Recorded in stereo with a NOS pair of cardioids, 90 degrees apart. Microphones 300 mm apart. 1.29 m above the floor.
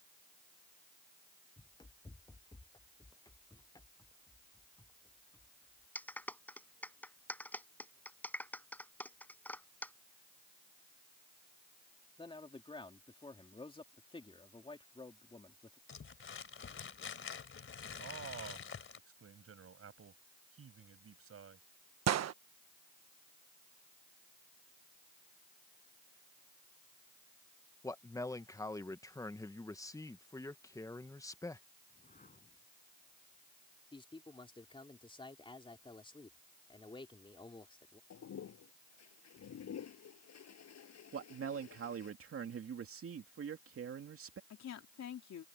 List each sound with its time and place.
1.6 s running footsteps: 15° left; by 5.8 s 10° left
6.0 s a clap: 5° left
12.2 s a man speaking: 15° left
15.9 s crumpling: 45° left
18.0 s a man speaking: 50° right
22.1 s a gunshot: 60° right
27.8 s a man speaking: 10° left
31.9 s a whoosh: 25° left
33.9 s a man speaking: 15° left
38.1 s a toilet flushing: 60° left
41.1 s a man speaking: 45° right
44.5 s a woman speaking: 60° left